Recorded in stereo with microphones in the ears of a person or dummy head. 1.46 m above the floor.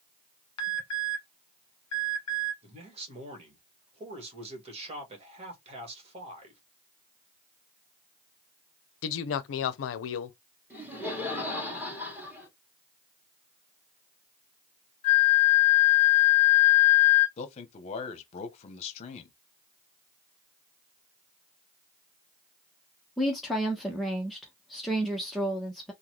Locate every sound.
0.6 s an alarm: 25° left (ahead or behind), 1.3 m
2.6 s a man speaking: 35° right (ahead or behind), 1.6 m
9.0 s a man speaking: 80° left, 0.7 m
10.7 s laughter: 10° right (ahead or behind), 1.7 m
15.0 s a flute: 40° left (ahead or behind), 0.9 m
17.4 s a man speaking: 35° left (ahead or behind), 1.0 m
23.2 s a woman speaking: centre (ahead or behind), 0.9 m